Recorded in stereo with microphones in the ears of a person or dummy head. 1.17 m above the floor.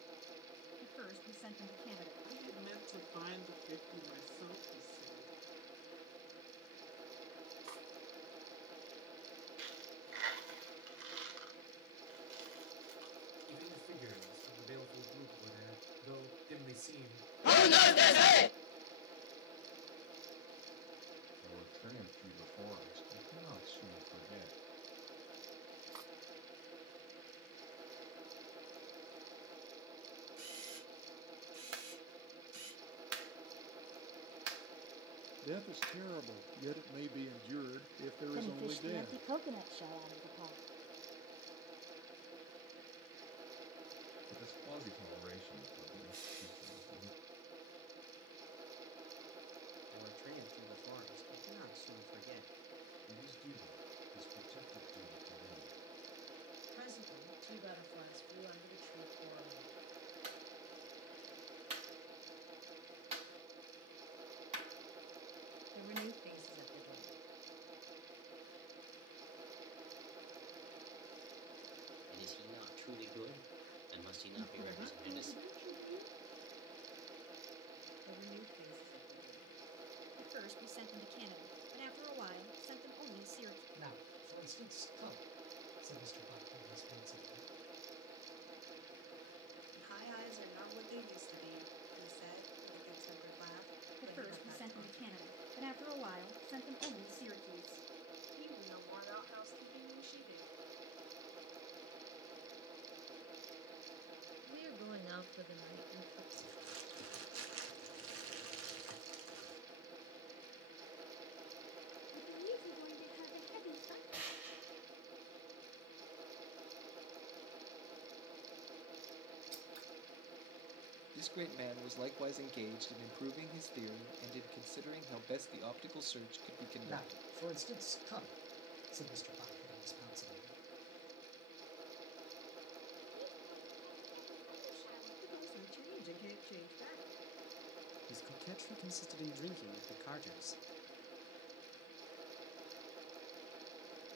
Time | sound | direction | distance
0.8 | a woman speaking | 10° left (ahead or behind) | 1.2 m
2.2 | a woman speaking | 45° right (ahead or behind) | 7.5 m
7.6 | cutlery clinking | 50° right (ahead or behind) | 2.5 m
9.6 | a dropped coin | 75° right (ahead or behind) | 1.9 m
13.5 | a man speaking | 55° right (ahead or behind) | 3 m
17.4 | a shout | 60° left (ahead or behind) | 0.6 m
21.4 | a man speaking | 30° right (ahead or behind) | 6 m
25.9 | cutlery clinking | 20° right (ahead or behind) | 1.0 m
30.4 | a camera shutter | 75° right (ahead or behind) | 4 m
31.7 | a clap | 70° right (ahead or behind) | 1.8 m
35.4 | a man speaking | 20° right (ahead or behind) | 0.5 m
38.4 | a woman speaking | 25° right (ahead or behind) | 0.6 m
44.3 | a man speaking | 5° right (ahead or behind) | 6 m
46.1 | crushing | 45° right (ahead or behind) | 2.5 m
49.9 | a man speaking | 80° right | 1.7 m
53.1 | a man speaking | 5° right (ahead or behind) | 5.5 m
56.8 | a woman speaking | 60° right (ahead or behind) | 3 m
60.2 | a clap | 45° right (ahead or behind) | 8 m
65.7 | a woman speaking | 60° right (ahead or behind) | 2 m
72.1 | a man speaking | 35° right (ahead or behind) | 2.0 m
74.3 | a woman speaking | 55° right (ahead or behind) | 7.5 m
78.0 | a woman speaking | 45° right (ahead or behind) | 1.3 m
80.2 | a woman speaking | 40° right (ahead or behind) | 1.0 m
83.8 | a man speaking | 50° right (ahead or behind) | 4.5 m
89.8 | a woman speaking | 85° right | 2.5 m
94.0 | a woman speaking | 15° right (ahead or behind) | 1.7 m
96.8 | tearing paper | 65° right (ahead or behind) | 3.5 m
98.4 | a woman speaking | 80° right | 3 m
104.5 | a woman speaking | 75° right (ahead or behind) | 0.9 m
106.3 | crumpling | 75° right (ahead or behind) | 1.8 m
112.1 | a woman speaking | 60° left (ahead or behind) | 0.6 m
114.1 | a gunshot | 10° right (ahead or behind) | 6 m
119.5 | scissors | 40° right (ahead or behind) | 1.8 m
121.2 | a man speaking | 35° right (ahead or behind) | 1.0 m
126.8 | a man speaking | 20° right (ahead or behind) | 2 m
132.9 | a woman speaking | 70° right (ahead or behind) | 4 m
135.2 | a woman speaking | 55° left (ahead or behind) | 1.0 m
138.1 | a man speaking | 20° left (ahead or behind) | 0.7 m